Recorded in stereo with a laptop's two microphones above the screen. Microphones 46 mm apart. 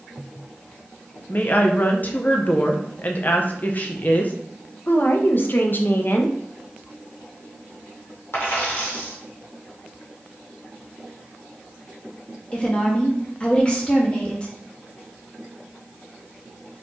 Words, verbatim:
May I run to her door and ask if she is? Who are you, strange maiden? If an army, I would exterminate it.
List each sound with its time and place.
1.3 s a woman speaking: 40° left (ahead or behind), 0.6 m
4.9 s a woman speaking: 50° left (ahead or behind), 0.6 m
8.3 s a dropped coin: 60° left (ahead or behind), 2.5 m
12.5 s a woman speaking: 25° left (ahead or behind), 1.7 m